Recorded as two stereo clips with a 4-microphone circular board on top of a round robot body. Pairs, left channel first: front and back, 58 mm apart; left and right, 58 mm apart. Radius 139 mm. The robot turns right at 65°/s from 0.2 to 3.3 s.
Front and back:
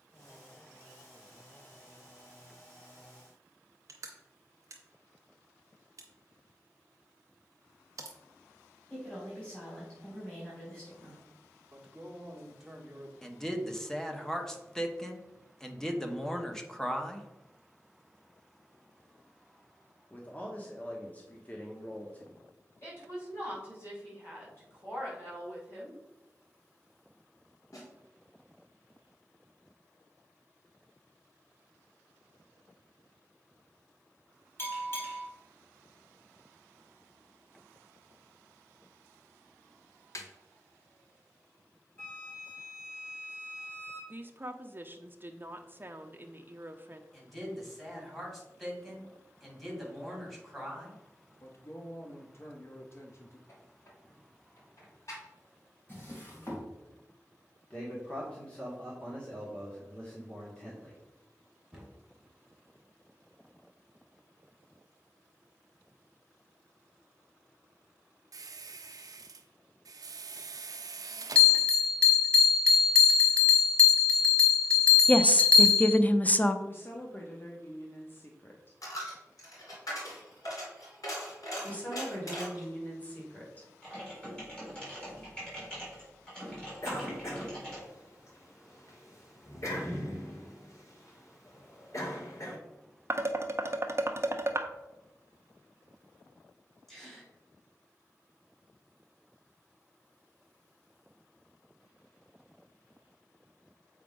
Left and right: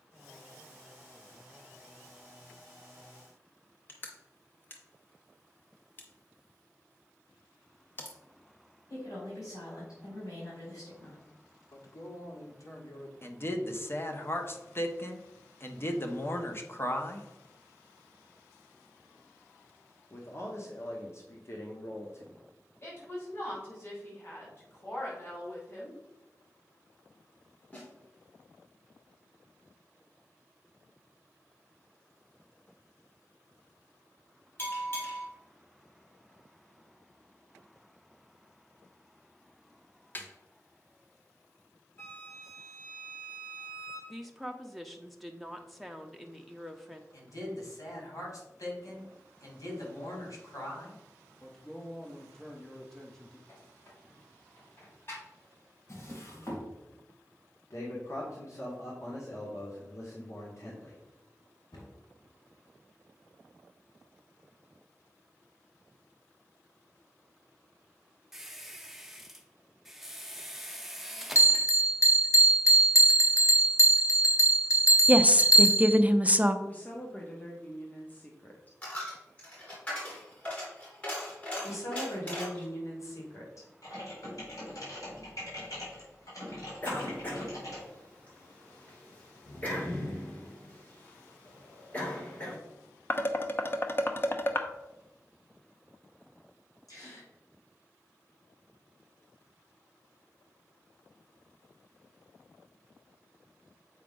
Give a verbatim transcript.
He could only be silent and remain under the stigma. Go on and turn your... And did the sad hearts thicken? And did the mourners cry? With all this elegance befitting royalty. It was not as if he had Coronel with him. These propositions did not sound in the ear of friend. And did the sad hearts thicken? And did the mourners cry? But go on and turn your attention to... David propped himself up on his elbows and listened more intently. Yes, they've given him a song. We celebrated our union in secret. We celebrated our union in secret.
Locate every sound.
3.9 s crushing: 145° left, 0.5 m
8.9 s a woman speaking: 70° left, 4 m
11.7 s a man speaking: 95° left, 1.9 m
13.2 s a man speaking: 80° left, 1.1 m
20.1 s a man speaking: 60° left, 1.2 m
22.8 s a woman speaking: 45° left, 4 m
27.7 s a snare drum: 25° left, 2.5 m
34.6 s a bell: 45° left, 2.5 m
40.1 s a snare drum: 30° left, 0.8 m
42.0 s a flute: 45° left, 3.5 m
44.1 s a woman speaking: straight behind, 0.8 m
47.1 s a man speaking: 85° left, 3.5 m
51.4 s a man speaking: 10° left, 1.0 m
53.5 s a squeak: 40° left, 1.9 m
55.9 s a drawer: 50° left, 2.5 m
57.7 s a man speaking: 70° left, 1.8 m
61.7 s a cupboard door: 90° left, 2.5 m
68.3 s a squeak: 175° right, 0.5 m
71.3 s a bell: 70° left, 1.2 m
75.1 s a woman speaking: 45° right, 0.7 m
76.7 s a woman speaking: 35° left, 1.2 m
78.8 s a dropped coin: 25° left, 2.5 m
81.6 s a woman speaking: 60° left, 2.5 m
83.8 s typing on a keyboard: 70° left, 4 m
86.8 s a cough: 30° left, 2.5 m
93.1 s dishes clattering: 140° left, 0.7 m
96.9 s a gasp: 85° left, 4 m